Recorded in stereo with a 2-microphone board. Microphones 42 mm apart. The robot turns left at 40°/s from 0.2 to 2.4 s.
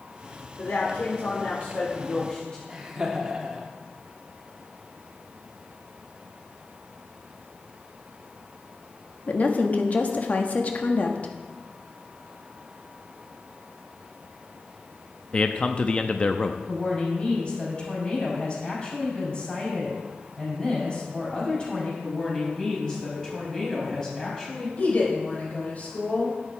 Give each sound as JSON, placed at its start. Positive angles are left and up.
{"t": 0.6, "sound": "a man speaking", "azimuth_deg": 100, "distance_m": 2.5}
{"t": 2.7, "sound": "laughter", "side_deg": -15, "distance_m": 1.5}
{"t": 9.3, "sound": "a woman speaking", "side_deg": 40, "distance_m": 1.2}
{"t": 15.3, "sound": "a man speaking", "side_deg": 30, "distance_m": 0.6}
{"t": 16.7, "sound": "a woman speaking", "side_deg": 25, "distance_m": 5.0}
{"t": 22.0, "sound": "a woman speaking", "side_deg": 15, "distance_m": 5.0}
{"t": 24.8, "sound": "a woman speaking", "side_deg": 40, "distance_m": 4.0}